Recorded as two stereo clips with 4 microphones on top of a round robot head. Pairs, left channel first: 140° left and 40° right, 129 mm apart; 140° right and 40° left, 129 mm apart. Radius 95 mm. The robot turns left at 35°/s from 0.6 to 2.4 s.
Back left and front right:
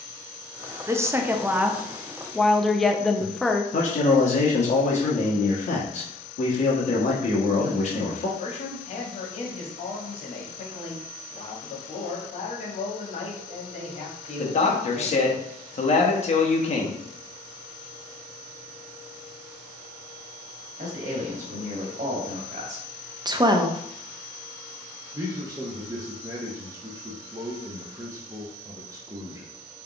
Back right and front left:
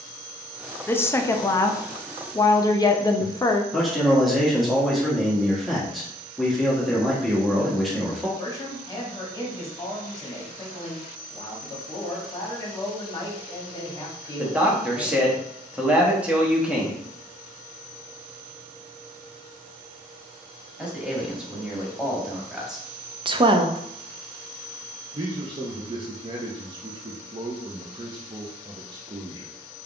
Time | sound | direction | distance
0.9 | a woman speaking | 85° right | 0.6 m
3.7 | a man speaking | 130° left | 1.0 m
8.4 | a man speaking | 160° left | 1.4 m
14.4 | a man speaking | 120° left | 1.0 m
20.8 | a man speaking | 40° right | 1.4 m
23.2 | a woman speaking | 5° left | 0.6 m
25.1 | a man speaking | 10° left | 0.7 m